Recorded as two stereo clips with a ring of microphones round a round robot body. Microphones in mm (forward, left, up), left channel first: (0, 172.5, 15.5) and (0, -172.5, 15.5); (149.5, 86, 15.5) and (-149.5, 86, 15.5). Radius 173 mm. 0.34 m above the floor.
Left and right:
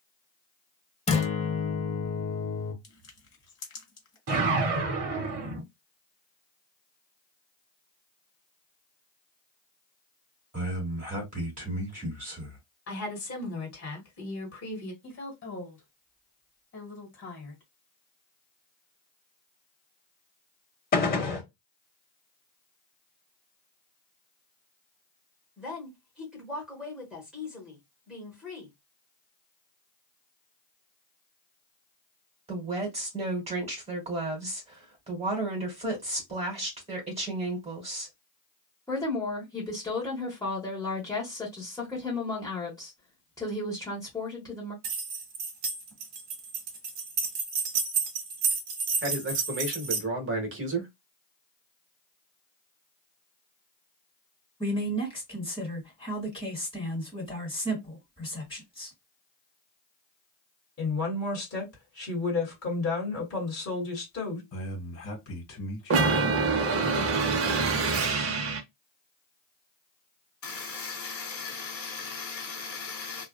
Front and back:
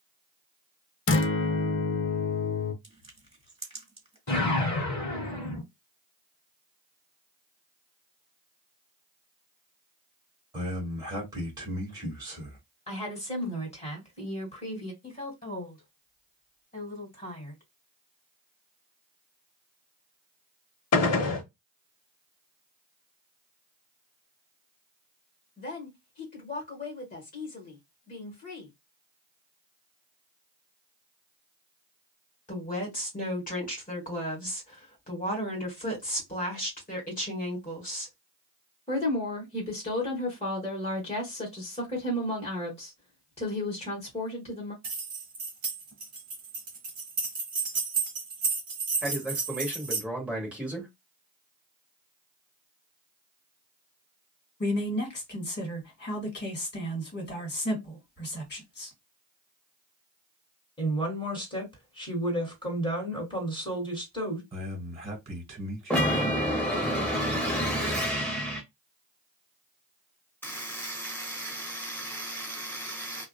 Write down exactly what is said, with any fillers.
I am happy to meet you, sir. I had a similar attack the year previous. He felt old and a little tired. Then he could walk away with us easily, being free. The wet snow drenched their gloves. The water underfoot splashed their itching ankles. Furthermore, he bestowed on her father largesse such as succoured him among Arabs, till he was transported to the mer- Had his exclamation been drawn by an accuser? We may next consider how the case stands with our simple perceptions. In one more step, she would have come down upon the soldier's toes. I am happy to meet you.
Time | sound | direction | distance
1.1 | a guitar | 25° left | 0.6 m
2.8 | crushing | 115° left | 2.0 m
4.3 | a whoosh | 60° right | 1.0 m
10.5 | a man speaking | 120° right | 1.5 m
12.9 | a woman speaking | 60° left | 1.8 m
15.0 | a woman speaking | 50° left | 1.8 m
20.9 | a gunshot | 30° left | 0.8 m
25.6 | a woman speaking | 5° right | 1.3 m
32.5 | a woman speaking | 35° right | 1.5 m
38.9 | a woman speaking | 25° left | 1.2 m
44.8 | keys jangling | 120° right | 1.0 m
49.0 | a man speaking | 100° right | 0.9 m
54.6 | a man speaking | 25° left | 1.6 m
60.8 | a woman speaking | 65° left | 1.9 m
64.5 | a man speaking | 115° left | 1.7 m
65.9 | a chime | 85° right | 0.5 m
70.4 | a buzzer | 80° left | 1.9 m